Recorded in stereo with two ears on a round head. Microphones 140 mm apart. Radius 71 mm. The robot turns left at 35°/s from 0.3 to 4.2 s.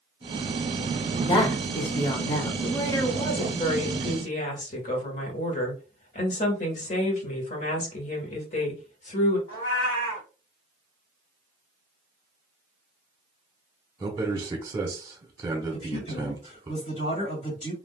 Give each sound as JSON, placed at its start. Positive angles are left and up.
{"t": 1.2, "sound": "a woman speaking", "azimuth_deg": 135, "distance_m": 1.2}
{"t": 2.6, "sound": "a woman speaking", "azimuth_deg": 165, "distance_m": 1.2}
{"t": 9.5, "sound": "a cat meowing", "side_deg": 30, "distance_m": 2.5}
{"t": 14.0, "sound": "a man speaking", "side_deg": -25, "distance_m": 0.9}
{"t": 15.7, "sound": "a man speaking", "side_deg": 45, "distance_m": 1.9}